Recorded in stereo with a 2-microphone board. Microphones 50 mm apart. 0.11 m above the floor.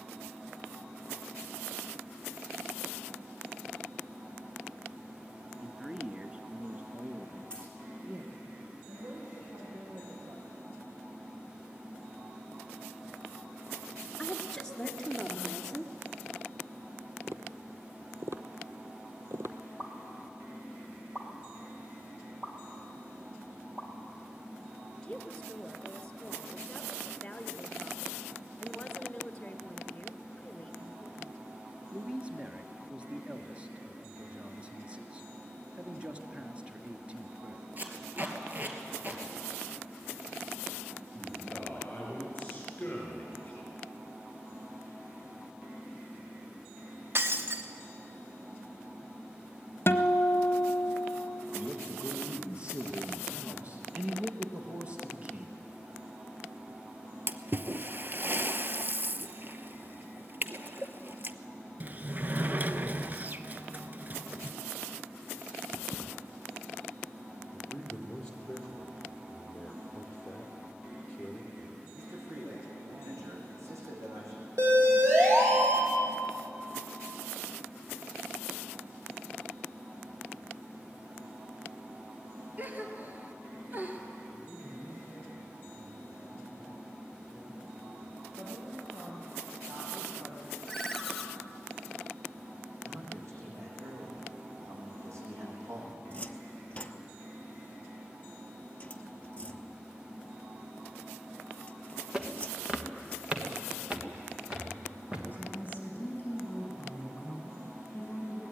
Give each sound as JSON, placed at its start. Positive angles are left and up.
{"t": 5.6, "sound": "a man speaking", "side_deg": -5, "distance_m": 1.1}
{"t": 7.5, "sound": "a dropped coin", "side_deg": 20, "distance_m": 3.0}
{"t": 8.9, "sound": "a woman speaking", "side_deg": -55, "distance_m": 5.5}
{"t": 14.2, "sound": "a woman speaking", "side_deg": 15, "distance_m": 1.8}
{"t": 17.3, "sound": "tapping", "side_deg": -55, "distance_m": 1.0}
{"t": 19.8, "sound": "a pop", "side_deg": -25, "distance_m": 4.5}
{"t": 25.0, "sound": "a woman speaking", "side_deg": 10, "distance_m": 1.2}
{"t": 31.9, "sound": "a man speaking", "side_deg": -20, "distance_m": 1.4}
{"t": 37.8, "sound": "tape being pulled", "side_deg": -35, "distance_m": 2.5}
{"t": 41.1, "sound": "a man speaking", "side_deg": 30, "distance_m": 9.0}
{"t": 47.1, "sound": "breaking glass", "side_deg": -45, "distance_m": 1.7}
{"t": 49.9, "sound": "a guitar", "side_deg": 50, "distance_m": 1.0}
{"t": 51.5, "sound": "a man speaking", "side_deg": -20, "distance_m": 2.5}
{"t": 57.3, "sound": "a splash", "side_deg": -40, "distance_m": 0.7}
{"t": 61.8, "sound": "a sliding door", "side_deg": -35, "distance_m": 0.7}
{"t": 65.7, "sound": "keys jangling", "side_deg": 50, "distance_m": 1.8}
{"t": 67.5, "sound": "a man speaking", "side_deg": 15, "distance_m": 3.5}
{"t": 71.9, "sound": "a man speaking", "side_deg": -65, "distance_m": 7.5}
{"t": 74.6, "sound": "a siren", "side_deg": -65, "distance_m": 4.0}
{"t": 82.6, "sound": "a gasp", "side_deg": -35, "distance_m": 2.0}
{"t": 84.3, "sound": "a man speaking", "side_deg": 30, "distance_m": 7.5}
{"t": 88.4, "sound": "a woman speaking", "side_deg": -45, "distance_m": 4.5}
{"t": 90.7, "sound": "a ringtone", "side_deg": 5, "distance_m": 1.4}
{"t": 92.8, "sound": "a man speaking", "side_deg": -70, "distance_m": 6.0}
{"t": 96.1, "sound": "a cupboard door", "side_deg": 25, "distance_m": 0.9}
{"t": 102.1, "sound": "footsteps", "side_deg": -15, "distance_m": 1.9}
{"t": 105.3, "sound": "a woman speaking", "side_deg": 30, "distance_m": 5.5}